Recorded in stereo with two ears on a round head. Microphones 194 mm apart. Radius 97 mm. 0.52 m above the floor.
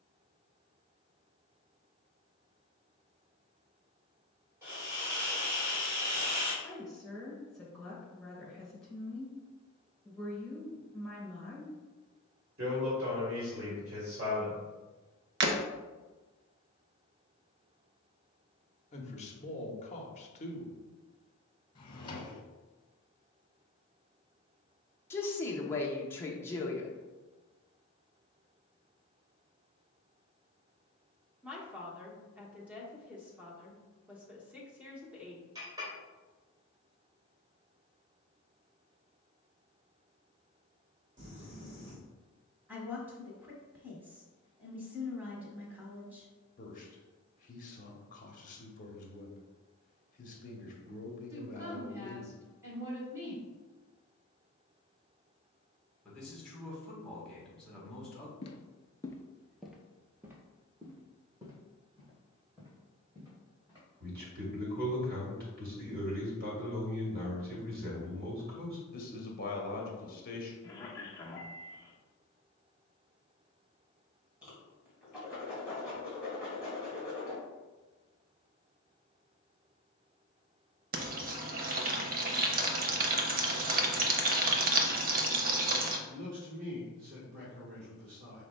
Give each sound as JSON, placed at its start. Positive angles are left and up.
{"t": 4.6, "sound": "a hiss", "side_deg": -10, "distance_m": 1.8}
{"t": 6.6, "sound": "a woman speaking", "side_deg": 0, "distance_m": 1.9}
{"t": 12.6, "sound": "a man speaking", "side_deg": -40, "distance_m": 1.7}
{"t": 15.4, "sound": "breaking glass", "side_deg": -50, "distance_m": 0.7}
{"t": 18.9, "sound": "a man speaking", "side_deg": 30, "distance_m": 0.8}
{"t": 21.8, "sound": "a drawer", "side_deg": 25, "distance_m": 0.9}
{"t": 25.1, "sound": "a woman speaking", "side_deg": 10, "distance_m": 0.7}
{"t": 31.4, "sound": "a woman speaking", "side_deg": -5, "distance_m": 1.0}
{"t": 35.5, "sound": "a clink", "side_deg": -15, "distance_m": 1.7}
{"t": 41.2, "sound": "crumpling", "side_deg": -20, "distance_m": 1.8}
{"t": 42.7, "sound": "a woman speaking", "side_deg": -10, "distance_m": 1.2}
{"t": 46.6, "sound": "a man speaking", "side_deg": 35, "distance_m": 1.0}
{"t": 51.3, "sound": "a woman speaking", "side_deg": -15, "distance_m": 1.7}
{"t": 56.0, "sound": "a man speaking", "side_deg": 5, "distance_m": 1.5}
{"t": 58.4, "sound": "footsteps", "side_deg": 30, "distance_m": 0.5}
{"t": 64.0, "sound": "a man speaking", "side_deg": -45, "distance_m": 1.7}
{"t": 68.9, "sound": "a man speaking", "side_deg": 45, "distance_m": 1.0}
{"t": 70.6, "sound": "a man speaking", "side_deg": 15, "distance_m": 0.6}
{"t": 74.4, "sound": "a whoosh", "side_deg": -5, "distance_m": 1.8}
{"t": 80.9, "sound": "frying", "side_deg": -40, "distance_m": 0.6}
{"t": 86.1, "sound": "a man speaking", "side_deg": -45, "distance_m": 1.3}